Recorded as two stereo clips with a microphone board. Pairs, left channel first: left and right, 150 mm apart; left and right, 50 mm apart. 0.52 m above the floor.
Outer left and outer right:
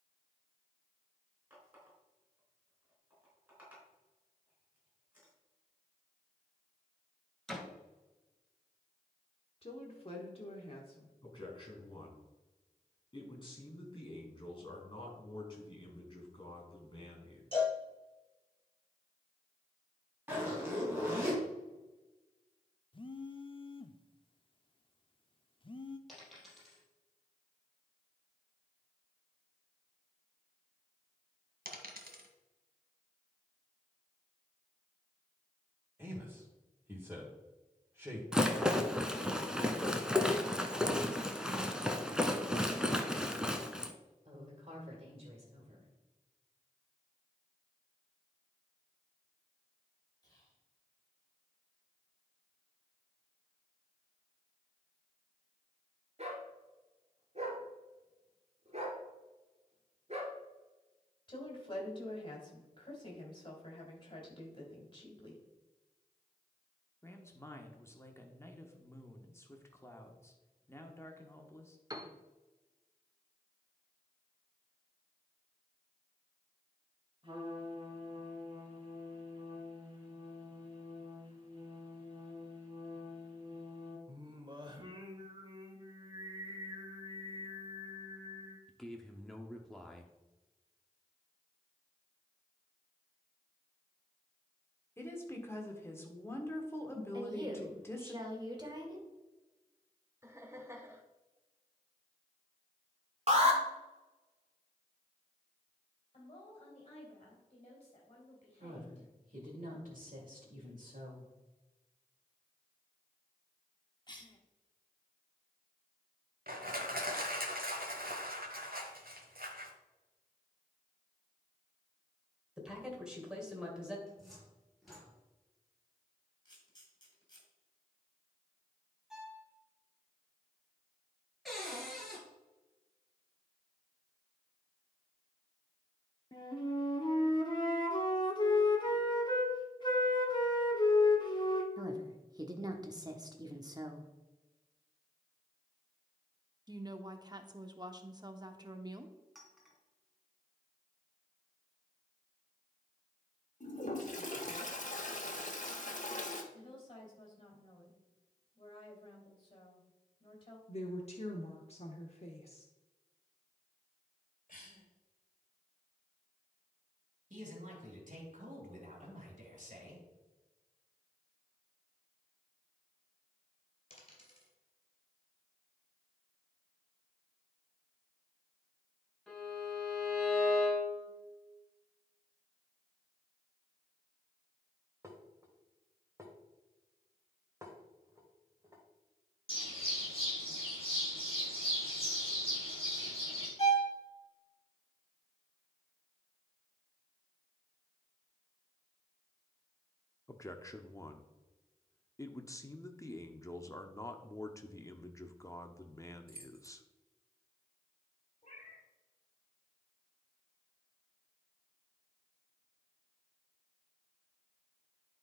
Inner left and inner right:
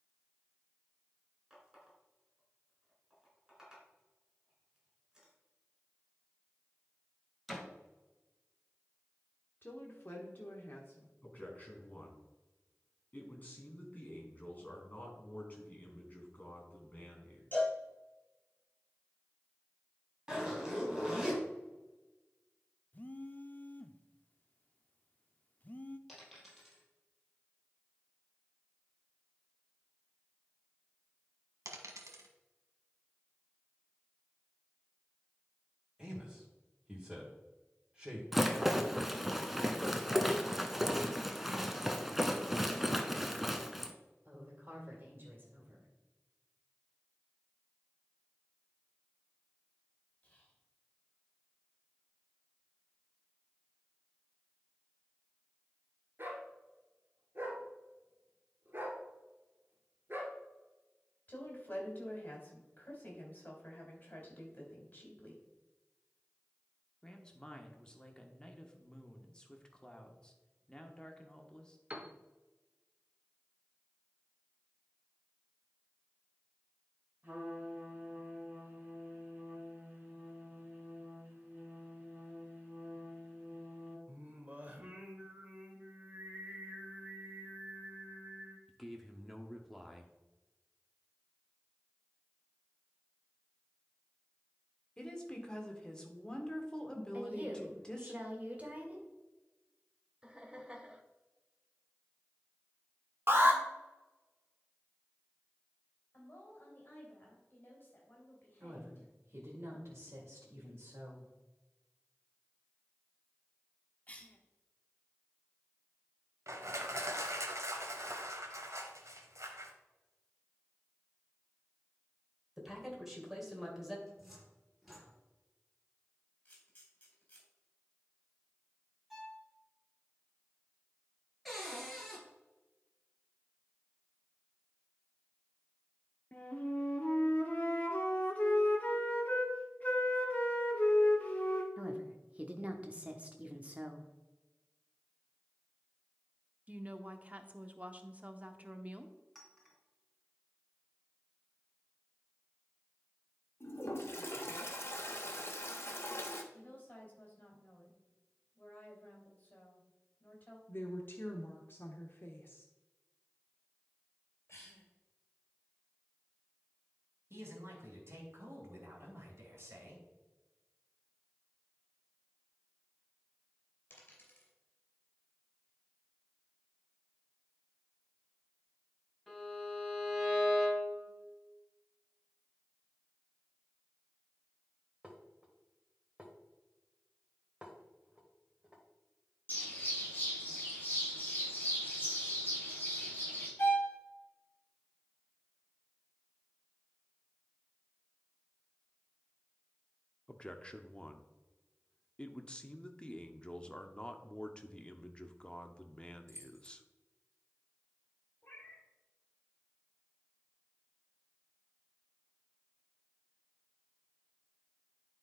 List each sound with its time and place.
1.5 s a running tap: 10° right (ahead or behind), 4 m
7.5 s a door slam: 5° left (ahead or behind), 1.6 m
9.6 s a woman speaking: 40° left (ahead or behind), 1.2 m
11.2 s a man speaking: 30° left (ahead or behind), 4.5 m
17.5 s a cowbell: 35° left (ahead or behind), 4.5 m
20.3 s a zipper: 10° right (ahead or behind), 4 m
22.9 s a phone buzzing: 35° left (ahead or behind), 0.5 m
26.1 s a dropped coin: centre (ahead or behind), 4 m
31.6 s a dropped coin: 85° right, 1.3 m
36.0 s a man speaking: 15° right (ahead or behind), 1.8 m
38.3 s a rattle: 5° right (ahead or behind), 0.8 m
44.2 s a woman speaking: 40° right (ahead or behind), 2.5 m
50.2 s whispering: 25° left (ahead or behind), 3 m
56.2 s a dog barking: 45° right (ahead or behind), 2 m
61.3 s a woman speaking: 35° left (ahead or behind), 3 m
67.0 s a man speaking: 15° left (ahead or behind), 1.2 m
71.9 s a piano: 25° right (ahead or behind), 0.9 m
77.2 s a trumpet: 35° right (ahead or behind), 3 m
84.1 s singing: 30° right (ahead or behind), 1.3 m
88.7 s a man speaking: centre (ahead or behind), 0.8 m
95.0 s a woman speaking: 15° left (ahead or behind), 1.6 m
97.1 s a woman speaking: 30° right (ahead or behind), 2 m
100.2 s laughter: 15° right (ahead or behind), 1.2 m
103.3 s an alarm: 50° right (ahead or behind), 1.6 m
106.1 s a woman speaking: 35° left (ahead or behind), 3 m
108.6 s a woman speaking: 60° right (ahead or behind), 1.9 m
114.1 s a cough: 30° left (ahead or behind), 1.4 m
116.5 s crushing: 80° right, 1.1 m
122.6 s a man speaking: 5° right (ahead or behind), 2.5 m
124.1 s a cupboard door: centre (ahead or behind), 4.5 m
126.5 s a camera shutter: 30° left (ahead or behind), 2.5 m
129.1 s a violin: 5° right (ahead or behind), 1.9 m
131.4 s a cupboard door: centre (ahead or behind), 3 m
136.3 s a flute: 30° left (ahead or behind), 1.2 m
141.8 s a woman speaking: 25° right (ahead or behind), 0.8 m
146.7 s a woman speaking: 25° right (ahead or behind), 0.7 m
149.3 s a clink: centre (ahead or behind), 2.5 m
153.6 s a toilet flushing: 55° left (ahead or behind), 1.2 m
156.5 s a woman speaking: 35° left (ahead or behind), 3.5 m
160.7 s a woman speaking: 45° left (ahead or behind), 0.9 m
164.5 s a cough: 60° left (ahead or behind), 1.7 m
167.3 s a man speaking: 60° right (ahead or behind), 3 m
173.9 s a dropped coin: 40° left (ahead or behind), 3 m
179.3 s a violin: 5° left (ahead or behind), 4 m
185.0 s dishes clattering: 20° right (ahead or behind), 1.5 m
189.5 s a bird: 35° left (ahead or behind), 3.5 m
193.6 s a violin: 45° left (ahead or behind), 1.6 m
200.3 s a man speaking: 20° left (ahead or behind), 0.7 m
206.3 s keys jangling: 75° right (ahead or behind), 2 m
208.4 s a cat meowing: 45° left (ahead or behind), 1.4 m